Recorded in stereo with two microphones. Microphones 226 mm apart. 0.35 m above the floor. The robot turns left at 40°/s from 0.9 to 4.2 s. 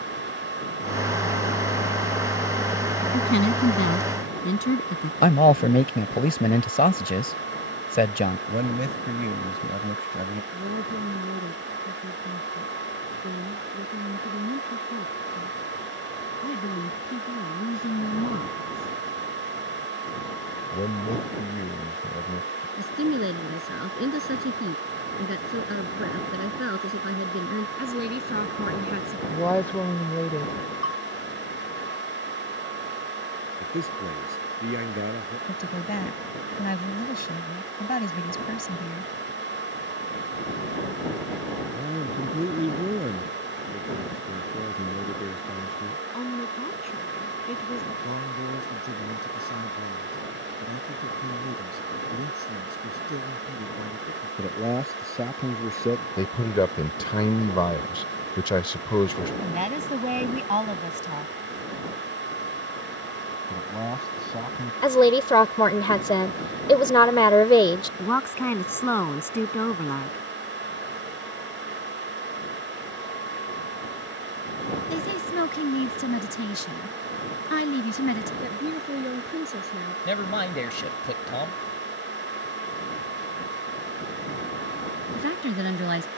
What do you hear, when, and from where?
3.1 s a woman speaking: 125° left; by 5.1 s 85° left
5.2 s a man speaking: 40° left (ahead or behind)
8.5 s a man speaking: 50° right (ahead or behind)
10.5 s a woman speaking: 75° right (ahead or behind)
16.4 s a woman speaking: 65° left (ahead or behind)
20.7 s a man speaking: 40° left (ahead or behind)
22.8 s a woman speaking: 75° right (ahead or behind)
27.8 s a woman speaking: 45° right (ahead or behind)
29.3 s a woman speaking: 5° left (ahead or behind)
30.8 s a bell: 65° left (ahead or behind)
33.6 s a man speaking: 65° right (ahead or behind)
35.5 s a woman speaking: 40° left (ahead or behind)
41.7 s a man speaking: 25° right (ahead or behind)
46.1 s a woman speaking: 30° left (ahead or behind)
48.0 s a man speaking: 80° right
54.4 s a man speaking: 15° right (ahead or behind)
56.2 s a man speaking: 20° left (ahead or behind)
59.4 s a woman speaking: 35° right (ahead or behind)
63.5 s a man speaking: 15° right (ahead or behind)
64.8 s a woman speaking: 20° left (ahead or behind)
68.0 s a woman speaking: 10° left (ahead or behind)
74.9 s a woman speaking: 65° left (ahead or behind)
78.4 s a woman speaking: 45° right (ahead or behind)
80.0 s a man speaking: 50° left (ahead or behind)
85.2 s a woman speaking: 65° right (ahead or behind)